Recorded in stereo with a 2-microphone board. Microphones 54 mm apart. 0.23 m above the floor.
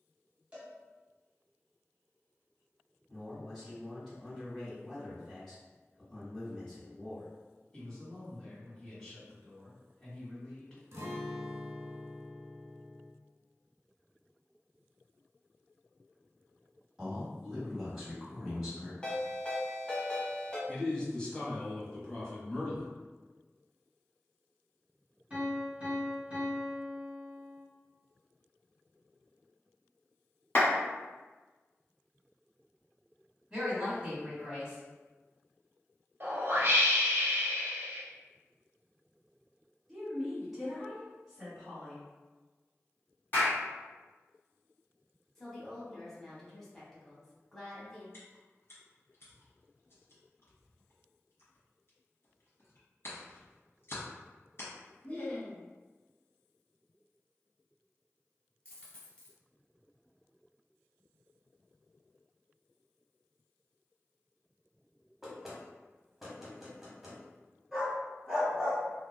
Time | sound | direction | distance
0.5 | a cowbell | 20° right (ahead or behind) | 1.1 m
3.1 | a man speaking | 15° left (ahead or behind) | 1.9 m
7.7 | a man speaking | 5° left (ahead or behind) | 1.8 m
10.9 | a guitar | 65° right (ahead or behind) | 0.7 m
17.0 | a man speaking | 10° right (ahead or behind) | 1.5 m
19.0 | a ringtone | 20° left (ahead or behind) | 1.1 m
20.7 | a man speaking | 20° left (ahead or behind) | 1.0 m
25.3 | a piano | 20° right (ahead or behind) | 1.8 m
30.6 | a clap | 40° left (ahead or behind) | 1.2 m
33.5 | a woman speaking | 20° right (ahead or behind) | 1.8 m
36.2 | a whoosh | 50° right (ahead or behind) | 1.1 m
39.9 | a woman speaking | centre (ahead or behind) | 1.7 m
43.3 | a clap | 40° left (ahead or behind) | 1.9 m
45.4 | a woman speaking | 10° left (ahead or behind) | 1.1 m
48.1 | chewing | 55° left (ahead or behind) | 1.7 m
55.0 | laughter | 25° left (ahead or behind) | 1.0 m
58.6 | a dropped coin | 25° left (ahead or behind) | 1.5 m
65.2 | knocking | 5° right (ahead or behind) | 1.0 m
67.7 | a dog barking | centre (ahead or behind) | 1.7 m